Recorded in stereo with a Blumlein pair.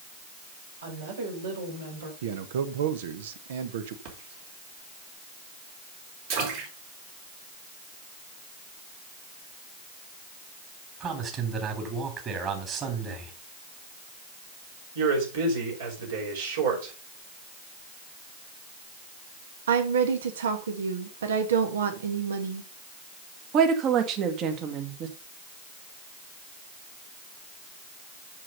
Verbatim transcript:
Another little number. Piano composers and virtual. Promised him that I would walk there on a Sunday. You're as busy as the day is short. I'm ready to talk with you, but I don't want any money. Quite a collection of gentlemen with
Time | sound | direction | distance
0.8 | a woman speaking | 65° right | 4.5 m
2.2 | a man speaking | 55° right | 1.3 m
4.0 | a splash | 50° right | 5 m
11.0 | a man speaking | 30° right | 3.5 m
14.9 | a man speaking | 65° right | 5.5 m
19.7 | a woman speaking | 65° right | 1.7 m
23.5 | a woman speaking | 35° right | 1.7 m